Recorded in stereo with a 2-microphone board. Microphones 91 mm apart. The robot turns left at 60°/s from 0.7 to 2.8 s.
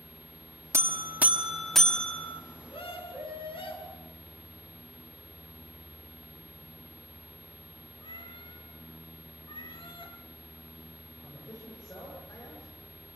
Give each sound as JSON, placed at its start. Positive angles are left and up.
{"t": 0.7, "sound": "a buzzer", "azimuth_deg": -125, "distance_m": 1.4}
{"t": 2.7, "sound": "a scream", "side_deg": 65, "distance_m": 7.5}
{"t": 8.0, "sound": "a cat meowing", "side_deg": 70, "distance_m": 4.0}
{"t": 11.2, "sound": "a man speaking", "side_deg": 45, "distance_m": 9.0}